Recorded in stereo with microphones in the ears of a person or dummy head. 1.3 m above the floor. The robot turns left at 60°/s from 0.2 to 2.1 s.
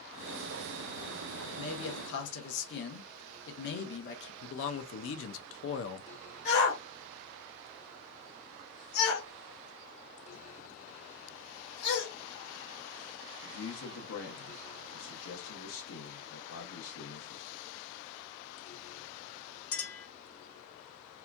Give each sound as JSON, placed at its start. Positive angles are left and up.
{"t": 1.5, "sound": "a man speaking", "azimuth_deg": 100, "distance_m": 1.0}
{"t": 4.4, "sound": "a man speaking", "side_deg": 65, "distance_m": 0.5}
{"t": 6.5, "sound": "a shout", "side_deg": 55, "distance_m": 1.4}
{"t": 13.4, "sound": "a man speaking", "side_deg": 80, "distance_m": 1.1}
{"t": 19.7, "sound": "a clink", "side_deg": 55, "distance_m": 1.8}